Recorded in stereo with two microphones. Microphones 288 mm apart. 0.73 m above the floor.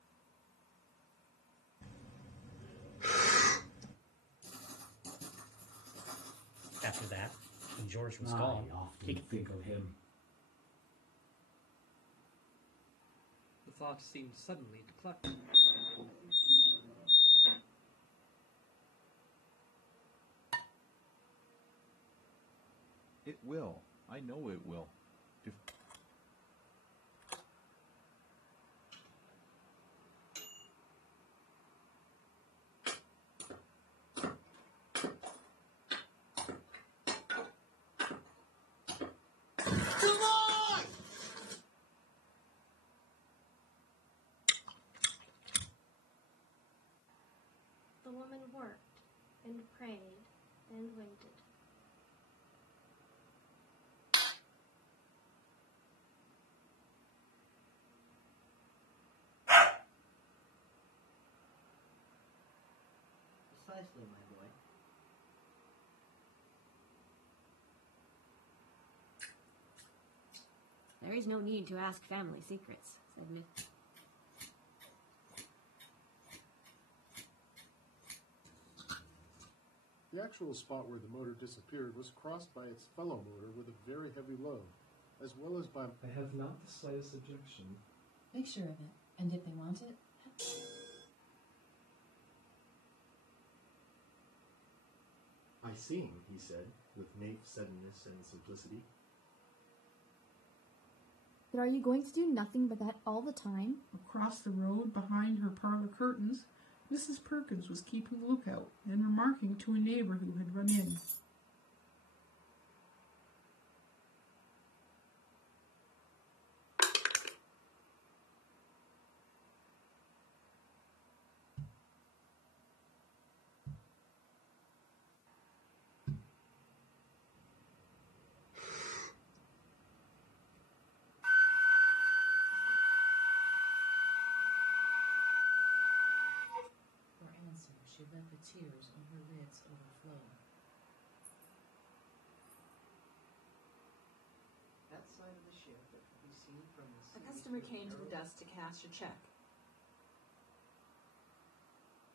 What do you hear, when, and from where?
1.8 s breathing: 25° left (ahead or behind), 1.0 m
4.4 s writing: 20° left (ahead or behind), 4.5 m
6.8 s a man speaking: 30° left (ahead or behind), 1.4 m
8.2 s a man speaking: 35° right (ahead or behind), 4.5 m
13.7 s a man speaking: 30° left (ahead or behind), 0.9 m
15.2 s a fire alarm: 5° right (ahead or behind), 4.5 m
20.5 s dishes clattering: 70° right (ahead or behind), 1.4 m
23.3 s a man speaking: 5° right (ahead or behind), 0.6 m
25.7 s a camera shutter: 5° left (ahead or behind), 1.1 m
28.9 s a microwave: 20° right (ahead or behind), 3.5 m
32.9 s chopping: 15° right (ahead or behind), 4.5 m
39.7 s a shout: 15° left (ahead or behind), 3 m
44.5 s chewing: 35° left (ahead or behind), 1.0 m
48.0 s a woman speaking: 5° left (ahead or behind), 2.5 m
54.1 s a clap: 15° right (ahead or behind), 1.3 m
59.5 s a dog barking: 10° right (ahead or behind), 2.5 m
63.5 s a man speaking: 15° right (ahead or behind), 7 m
69.2 s dripping: 5° right (ahead or behind), 2.5 m
71.0 s a woman speaking: 65° right (ahead or behind), 0.9 m
73.6 s scissors: 5° left (ahead or behind), 6 m
78.5 s chewing: 20° left (ahead or behind), 7 m
80.1 s a man speaking: 15° left (ahead or behind), 1.3 m
86.0 s a man speaking: 45° right (ahead or behind), 2.5 m
88.3 s a woman speaking: 20° left (ahead or behind), 3 m
90.4 s a chime: 5° right (ahead or behind), 9 m
95.6 s a man speaking: 50° right (ahead or behind), 2.5 m
101.5 s a woman speaking: 10° left (ahead or behind), 0.8 m
103.9 s a woman speaking: 45° left (ahead or behind), 1.1 m
110.7 s keys jangling: 35° right (ahead or behind), 3.5 m
116.8 s crushing: 60° left (ahead or behind), 0.8 m
121.6 s a thud: 80° right, 3 m
127.3 s breathing: 25° right (ahead or behind), 0.6 m
131.2 s a flute: 5° right (ahead or behind), 1.0 m
137.2 s a woman speaking: 30° right (ahead or behind), 3.5 m
141.2 s keys jangling: 15° left (ahead or behind), 5 m
144.9 s a man speaking: 5° right (ahead or behind), 7 m
147.1 s a woman speaking: 10° left (ahead or behind), 2 m